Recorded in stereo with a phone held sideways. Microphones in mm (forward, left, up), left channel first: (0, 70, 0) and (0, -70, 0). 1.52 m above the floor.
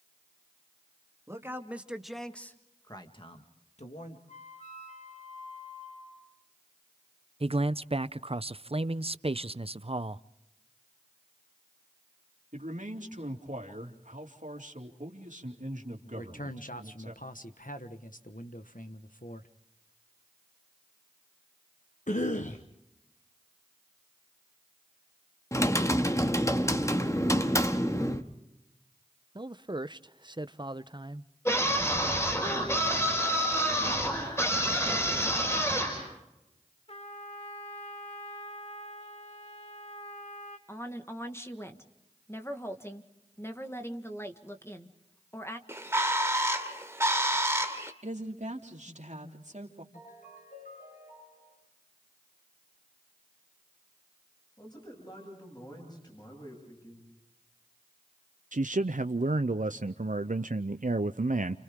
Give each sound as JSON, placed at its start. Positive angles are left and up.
{"t": 1.3, "sound": "a man speaking", "side_deg": -20, "distance_m": 2.0}
{"t": 4.3, "sound": "a flute", "side_deg": 60, "distance_m": 4.0}
{"t": 7.4, "sound": "a man speaking", "side_deg": -45, "distance_m": 0.6}
{"t": 12.5, "sound": "a man speaking", "side_deg": -70, "distance_m": 2.5}
{"t": 16.1, "sound": "a man speaking", "side_deg": 80, "distance_m": 1.4}
{"t": 22.1, "sound": "a cough", "side_deg": 65, "distance_m": 1.1}
{"t": 25.5, "sound": "typing on a keyboard", "side_deg": 20, "distance_m": 0.9}
{"t": 29.4, "sound": "a man speaking", "side_deg": -35, "distance_m": 0.7}
{"t": 31.4, "sound": "a scream", "side_deg": 20, "distance_m": 5.5}
{"t": 36.9, "sound": "a trumpet", "side_deg": 50, "distance_m": 1.8}
{"t": 40.7, "sound": "a woman speaking", "side_deg": 20, "distance_m": 1.7}
{"t": 45.7, "sound": "a bird", "side_deg": -20, "distance_m": 1.4}
{"t": 48.0, "sound": "a woman speaking", "side_deg": -60, "distance_m": 3.0}
{"t": 49.9, "sound": "a ringtone", "side_deg": 85, "distance_m": 10.0}
{"t": 54.6, "sound": "a man speaking", "side_deg": 30, "distance_m": 7.5}
{"t": 58.5, "sound": "a man speaking", "side_deg": -70, "distance_m": 0.6}